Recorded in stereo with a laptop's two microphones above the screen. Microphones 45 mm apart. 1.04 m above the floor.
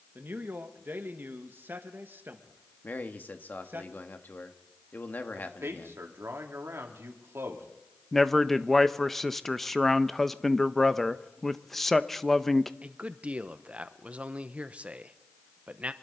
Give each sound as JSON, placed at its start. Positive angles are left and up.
{"t": 0.1, "sound": "a man speaking", "side_deg": -50, "distance_m": 1.4}
{"t": 2.8, "sound": "a man speaking", "side_deg": 40, "distance_m": 1.6}
{"t": 5.3, "sound": "a man speaking", "side_deg": -75, "distance_m": 2.5}
{"t": 8.1, "sound": "a man speaking", "side_deg": 5, "distance_m": 0.8}
{"t": 12.8, "sound": "a man speaking", "side_deg": -30, "distance_m": 0.7}